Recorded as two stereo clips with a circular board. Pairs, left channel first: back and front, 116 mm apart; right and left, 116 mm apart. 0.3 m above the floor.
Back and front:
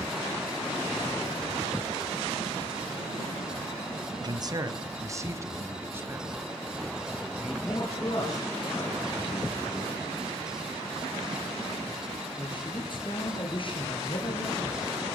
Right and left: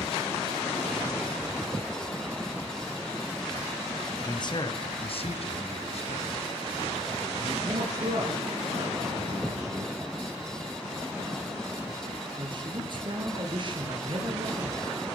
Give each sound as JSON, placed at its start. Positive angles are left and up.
{"t": 4.2, "sound": "a man speaking", "azimuth_deg": -45, "distance_m": 1.5}
{"t": 7.7, "sound": "a man speaking", "azimuth_deg": 120, "distance_m": 4.5}
{"t": 12.4, "sound": "a man speaking", "azimuth_deg": 135, "distance_m": 5.0}